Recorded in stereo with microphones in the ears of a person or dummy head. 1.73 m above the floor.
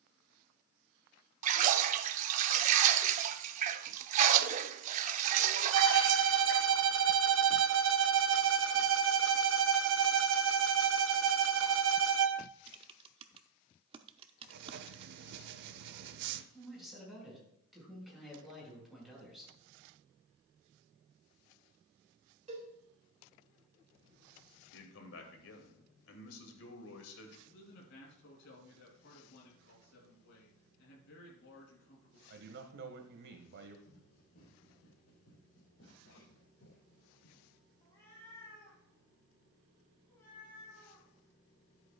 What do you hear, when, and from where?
1.4 s a splash: 45° right (ahead or behind), 0.5 m
5.7 s a violin: 70° right (ahead or behind), 0.9 m
12.7 s typing on a keyboard: 35° right (ahead or behind), 0.7 m
14.5 s writing: 65° right (ahead or behind), 0.7 m
16.5 s a man speaking: 5° right (ahead or behind), 5.5 m
22.5 s a cowbell: 35° right (ahead or behind), 3.5 m
24.7 s a man speaking: 75° left (ahead or behind), 2.5 m
27.5 s a man speaking: 65° left (ahead or behind), 3 m
32.3 s a man speaking: 60° right (ahead or behind), 1.6 m
33.9 s running footsteps: 55° left (ahead or behind), 4.5 m; by 37.4 s 60° left (ahead or behind), 3.5 m
37.8 s a cat meowing: 15° left (ahead or behind), 6 m